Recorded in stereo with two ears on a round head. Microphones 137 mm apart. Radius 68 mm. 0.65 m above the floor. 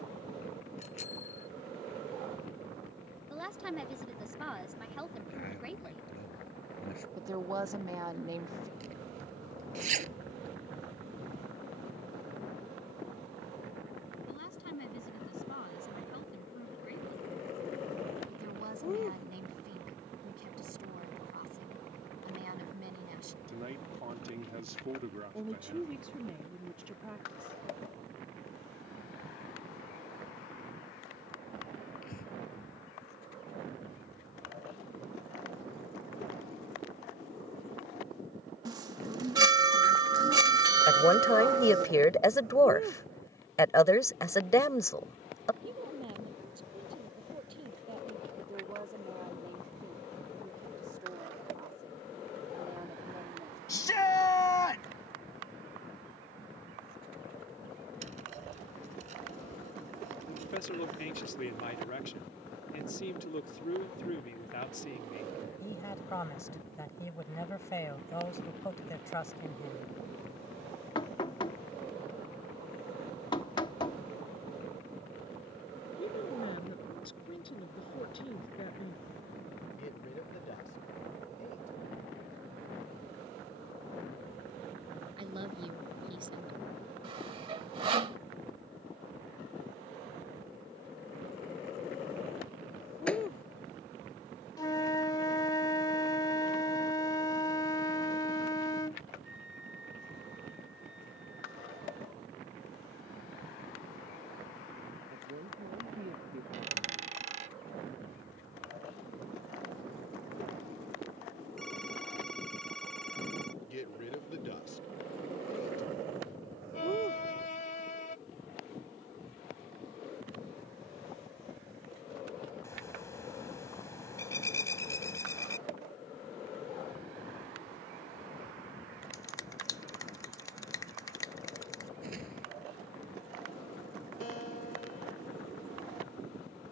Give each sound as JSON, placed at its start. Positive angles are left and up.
{"t": 0.8, "sound": "a bicycle bell", "side_deg": 50}
{"t": 3.3, "sound": "a woman speaking", "side_deg": -5}
{"t": 5.1, "sound": "a man speaking", "side_deg": 70}
{"t": 7.2, "sound": "a woman speaking", "side_deg": -20}
{"t": 8.8, "sound": "a zipper", "side_deg": -50}
{"t": 14.3, "sound": "a woman speaking", "side_deg": 85}
{"t": 18.3, "sound": "a woman speaking", "side_deg": -65}
{"t": 23.5, "sound": "a man speaking", "side_deg": -40}
{"t": 25.3, "sound": "a woman speaking", "side_deg": -10}
{"t": 32.0, "sound": "breathing", "side_deg": 60}
{"t": 38.6, "sound": "a chime", "side_deg": -25}
{"t": 40.9, "sound": "a woman speaking", "side_deg": 20}
{"t": 45.6, "sound": "a woman speaking", "side_deg": -30}
{"t": 48.4, "sound": "a woman speaking", "side_deg": -25}
{"t": 53.7, "sound": "a shout", "side_deg": 20}
{"t": 58.0, "sound": "tapping", "side_deg": -50}
{"t": 60.3, "sound": "a man speaking", "side_deg": 55}
{"t": 65.6, "sound": "a man speaking", "side_deg": 20}
{"t": 71.0, "sound": "knocking", "side_deg": 30}
{"t": 76.0, "sound": "a woman speaking", "side_deg": 35}
{"t": 79.8, "sound": "a man speaking", "side_deg": 50}
{"t": 85.2, "sound": "a woman speaking", "side_deg": -35}
{"t": 87.0, "sound": "sawing", "side_deg": -35}
{"t": 93.1, "sound": "a thud", "side_deg": 10}
{"t": 94.6, "sound": "a flute", "side_deg": 25}
{"t": 99.2, "sound": "a flute", "side_deg": -5}
{"t": 105.1, "sound": "a woman speaking", "side_deg": -70}
{"t": 106.5, "sound": "a dropped coin", "side_deg": -45}
{"t": 111.6, "sound": "a phone ringing", "side_deg": 5}
{"t": 113.7, "sound": "a man speaking", "side_deg": 50}
{"t": 116.7, "sound": "a violin", "side_deg": 50}
{"t": 122.6, "sound": "a bird", "side_deg": 20}
{"t": 129.1, "sound": "a finger snap", "side_deg": 20}
{"t": 132.0, "sound": "a whoosh", "side_deg": -65}
{"t": 134.2, "sound": "a guitar", "side_deg": 55}